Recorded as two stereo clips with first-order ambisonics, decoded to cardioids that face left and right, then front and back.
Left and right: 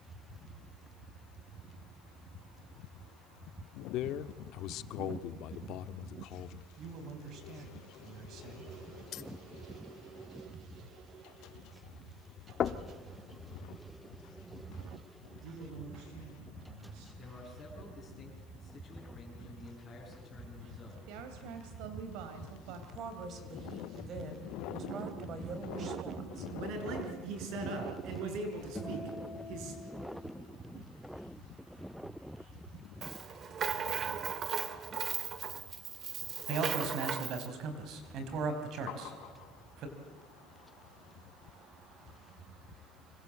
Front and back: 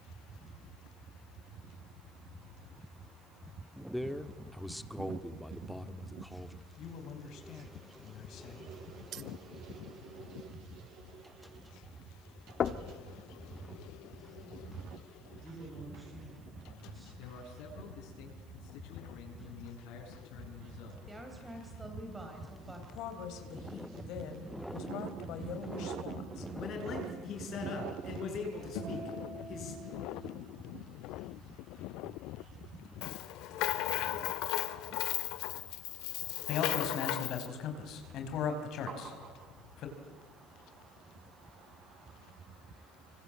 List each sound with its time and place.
3.9 s a man speaking: 90° left, 1.2 m
6.8 s a man speaking: 45° right, 4 m
9.1 s keys jangling: 135° left, 1.0 m
12.6 s knocking: 45° left, 1.0 m
15.4 s a man speaking: 95° right, 9.5 m
17.2 s a man speaking: 15° left, 7.5 m
21.1 s a woman speaking: 100° right, 3 m
22.9 s a woman speaking: 30° right, 4 m
26.6 s a man speaking: 55° right, 6.5 m
28.8 s a guitar: 5° left, 9.5 m
33.0 s a rattle: 25° right, 1.4 m
36.5 s a man speaking: 45° right, 4.5 m
38.9 s tapping: 120° left, 5.5 m